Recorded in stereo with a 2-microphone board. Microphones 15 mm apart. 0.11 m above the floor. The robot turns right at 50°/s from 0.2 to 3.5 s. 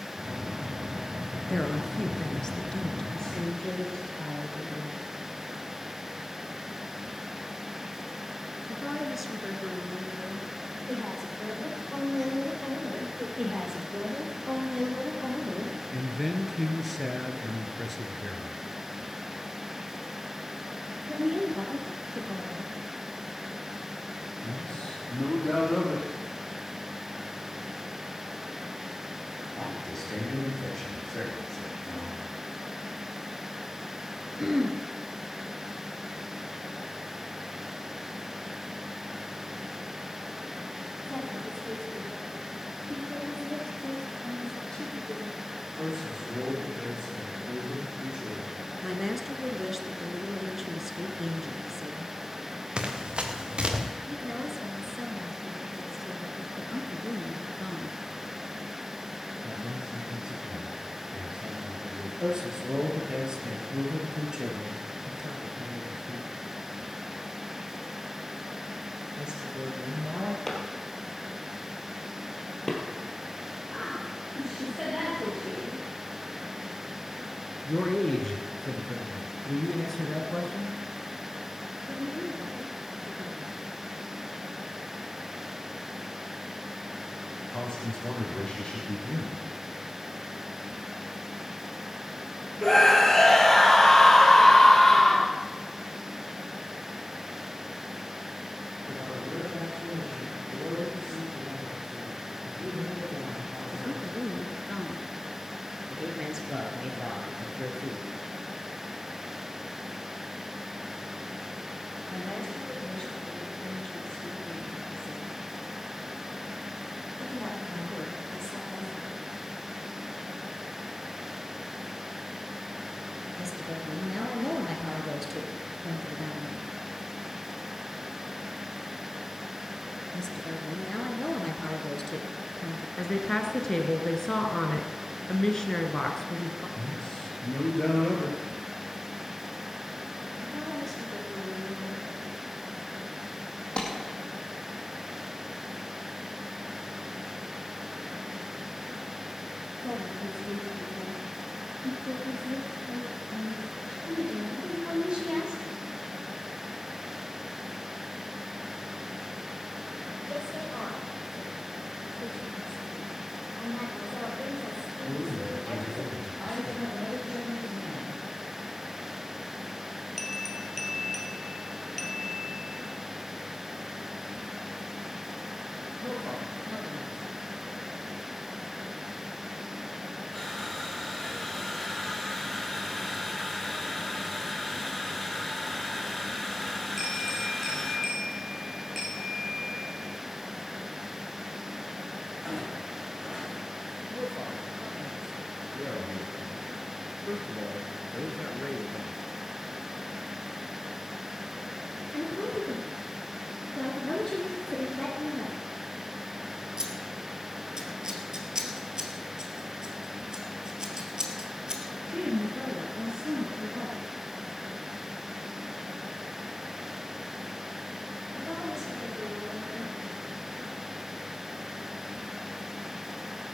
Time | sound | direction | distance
1.5 | a woman speaking | 45° left | 1.4 m
3.1 | a woman speaking | 25° left (ahead or behind) | 1.6 m
8.7 | a woman speaking | 15° right (ahead or behind) | 1.2 m
10.9 | a woman speaking | 10° left (ahead or behind) | 5 m
13.4 | a woman speaking | 40° right (ahead or behind) | 3 m
15.9 | a man speaking | 5° right (ahead or behind) | 1.3 m
21.1 | a woman speaking | 45° right (ahead or behind) | 2 m
24.4 | a man speaking | 65° left (ahead or behind) | 4.5 m
29.6 | a man speaking | 15° left (ahead or behind) | 5.5 m
34.4 | throat clearing | 35° right (ahead or behind) | 1.7 m
41.0 | a woman speaking | 50° left (ahead or behind) | 5 m
45.8 | a man speaking | 50° right (ahead or behind) | 6.5 m
48.8 | a woman speaking | 20° right (ahead or behind) | 1.1 m
52.8 | running footsteps | 65° right (ahead or behind) | 2 m
54.1 | a woman speaking | 20° right (ahead or behind) | 1.2 m
56.6 | a woman speaking | 30° left (ahead or behind) | 1.2 m
59.4 | a man speaking | 50° right (ahead or behind) | 3 m
62.2 | a man speaking | 50° right (ahead or behind) | 2.5 m
69.2 | a woman speaking | 60° right (ahead or behind) | 3 m
70.5 | a clap | 15° left (ahead or behind) | 2.5 m
73.7 | a woman speaking | 10° right (ahead or behind) | 3.5 m
77.7 | a man speaking | 20° left (ahead or behind) | 1.5 m
81.9 | a woman speaking | 35° right (ahead or behind) | 1.8 m
87.5 | a man speaking | 65° left (ahead or behind) | 3.5 m
92.6 | a scream | 15° left (ahead or behind) | 3 m
98.9 | a man speaking | 55° right (ahead or behind) | 6 m
103.7 | a woman speaking | 25° left (ahead or behind) | 1.3 m
105.9 | a man speaking | 35° right (ahead or behind) | 1.9 m
112.1 | a woman speaking | 50° left (ahead or behind) | 3.5 m
117.2 | a woman speaking | 25° left (ahead or behind) | 4 m
123.4 | a woman speaking | 10° right (ahead or behind) | 1.8 m
130.1 | a woman speaking | 25° left (ahead or behind) | 1.4 m
133.0 | a woman speaking | 25° left (ahead or behind) | 1.2 m
136.8 | a man speaking | 50° left (ahead or behind) | 2.5 m
140.4 | a woman speaking | centre (ahead or behind) | 5 m
143.8 | a clap | 55° left (ahead or behind) | 4 m
149.8 | a woman speaking | 50° left (ahead or behind) | 2.5 m
154.0 | a woman speaking | 75° right (ahead or behind) | 4 m
160.3 | a woman speaking | 60° left (ahead or behind) | 4.5 m
165.0 | a man speaking | 40° left (ahead or behind) | 3.5 m
166.4 | a man speaking | 40° right (ahead or behind) | 5.5 m
170.2 | a bell | 5° left (ahead or behind) | 1.9 m
176.0 | a man speaking | 65° right (ahead or behind) | 4.5 m
180.3 | crushing | 15° left (ahead or behind) | 2.5 m
187.0 | a bell | 10° right (ahead or behind) | 4.5 m
192.4 | a clunk | 50° right (ahead or behind) | 8 m
194.1 | a man speaking | 30° right (ahead or behind) | 2.5 m
195.7 | a man speaking | 5° left (ahead or behind) | 1.2 m
202.1 | a woman speaking | 35° left (ahead or behind) | 1.6 m
206.8 | scissors | 45° right (ahead or behind) | 1.8 m
212.1 | a woman speaking | 50° right (ahead or behind) | 2.5 m
218.3 | a woman speaking | 25° right (ahead or behind) | 7 m